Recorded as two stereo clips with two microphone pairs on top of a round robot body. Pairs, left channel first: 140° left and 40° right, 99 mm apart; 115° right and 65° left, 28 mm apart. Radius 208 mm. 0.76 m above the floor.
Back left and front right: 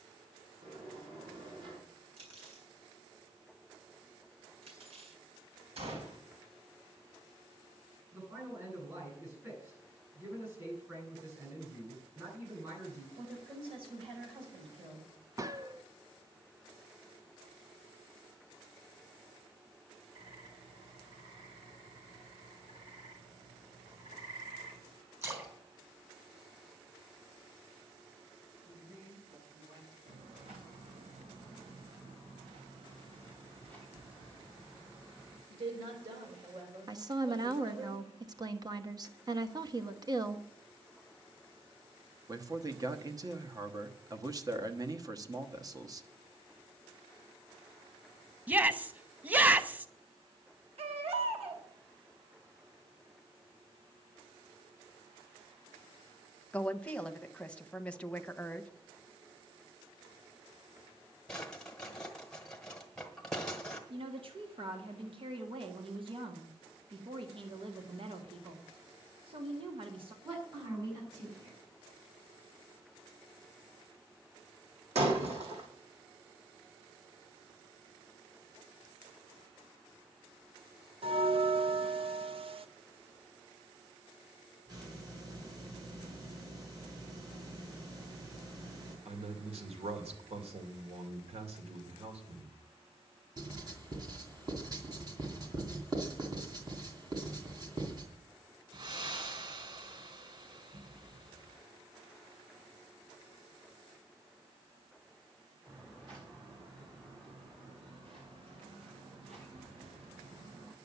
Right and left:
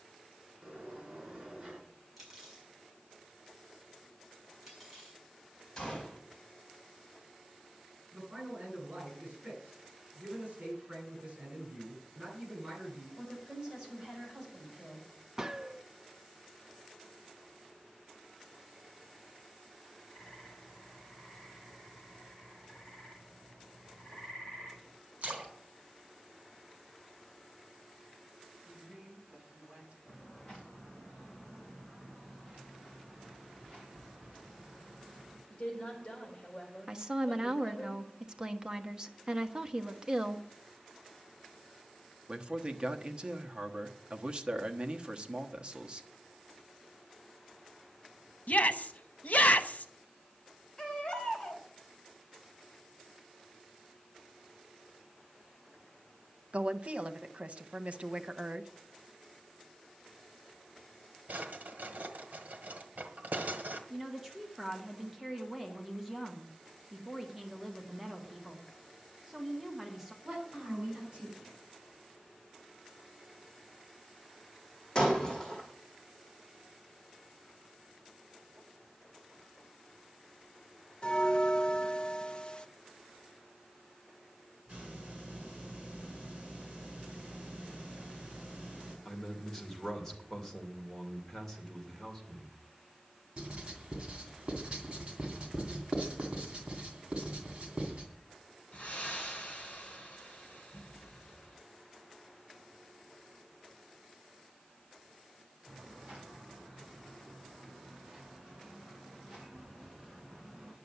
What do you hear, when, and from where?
0.6 s a sliding door: straight ahead, 5 m
2.2 s cutlery clinking: 20° right, 6 m
5.8 s a gunshot: 55° right, 5.5 m
8.1 s a man speaking: 20° left, 8 m
13.2 s a woman speaking: 10° right, 7 m
15.4 s a gunshot: straight ahead, 1.1 m
20.1 s a bird: 50° right, 5.5 m
25.2 s a splash: 25° left, 4 m
28.6 s a woman speaking: 10° left, 9 m
30.1 s footsteps: 45° right, 4 m; by 35.4 s 15° left, 5 m
35.5 s a woman speaking: 60° right, 4.5 m
36.9 s a woman speaking: 5° left, 1.4 m
42.3 s a man speaking: 10° left, 1.4 m
48.5 s a shout: 115° right, 1.2 m
50.8 s a baby crying: 55° right, 3.5 m
56.5 s a woman speaking: 60° left, 1.4 m
61.3 s a drawer: 55° left, 1.2 m
63.9 s a woman speaking: 15° right, 2 m
70.2 s a woman speaking: 5° left, 6 m
75.0 s breaking glass: 55° right, 3.5 m
81.0 s a bell: 60° right, 0.8 m
84.7 s a hiss: 10° left, 6.5 m
89.0 s a man speaking: 40° right, 3 m
93.4 s writing: 10° left, 2.5 m
98.7 s breathing: 80° right, 3.5 m
105.7 s footsteps: 5° left, 6.5 m; by 110.7 s 25° right, 7 m